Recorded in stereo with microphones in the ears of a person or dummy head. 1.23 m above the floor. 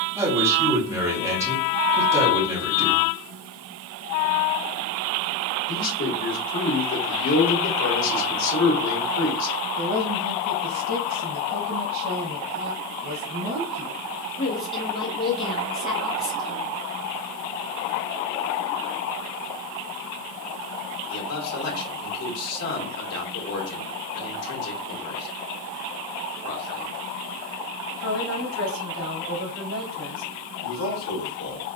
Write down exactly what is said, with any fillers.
I wish you would marry Auntie, but that would never do. These figures prove that the yield of the furnace is considerably increased. It wasn't that the sticks and the coconut shell in the pot was the monkey. Ruth, in a white ray gown, sat opposite him. The above selection includes some of doubtful origin and intrinsic interest. Cross-eyed. Throwing on the dressing gown over her nightdress was also a fault.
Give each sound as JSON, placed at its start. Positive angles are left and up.
{"t": 0.1, "sound": "a man speaking", "side_deg": -15, "distance_m": 1.0}
{"t": 5.7, "sound": "a man speaking", "side_deg": 80, "distance_m": 1.8}
{"t": 9.8, "sound": "a woman speaking", "side_deg": -55, "distance_m": 0.6}
{"t": 14.4, "sound": "a woman speaking", "side_deg": 30, "distance_m": 1.0}
{"t": 21.1, "sound": "a man speaking", "side_deg": 75, "distance_m": 1.6}
{"t": 28.0, "sound": "a woman speaking", "side_deg": 65, "distance_m": 2.0}
{"t": 30.6, "sound": "a man speaking", "side_deg": 85, "distance_m": 1.3}